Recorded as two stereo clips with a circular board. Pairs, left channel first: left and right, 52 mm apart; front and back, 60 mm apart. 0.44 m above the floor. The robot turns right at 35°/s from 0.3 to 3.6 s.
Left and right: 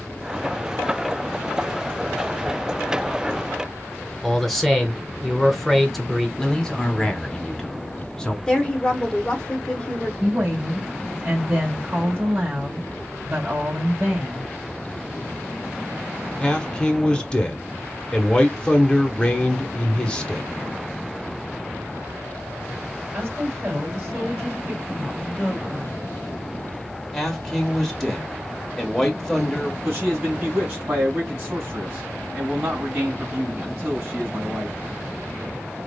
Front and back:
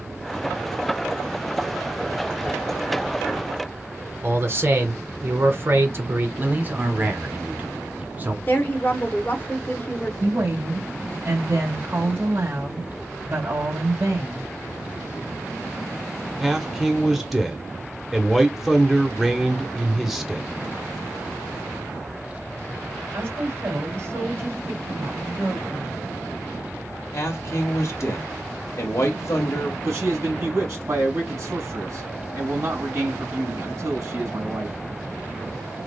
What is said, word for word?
All the same, you were afraid to breathe. Lilies are rare in Utah. So there he rumbled a roughly good-humored. He waited, and then called aloud, but all in vain. Half-King was dead, and White Thunder reigned in his stead. As they fell, the soldiers picked him up and dug him. Half-King was dead, and White Thunder... But she has been bewitched by a wicked sorceress, and will not regain her beauty until she is my wife.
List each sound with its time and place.
4.2 s a man speaking: 175° left, 1.1 m
6.4 s a man speaking: 155° left, 0.9 m
8.5 s a woman speaking: 30° left, 0.9 m
10.2 s a woman speaking: 135° right, 2.5 m
16.4 s a man speaking: 100° left, 0.7 m
23.1 s a woman speaking: 135° right, 3 m
27.1 s a man speaking: 5° left, 1.2 m
29.8 s a man speaking: 145° right, 2.5 m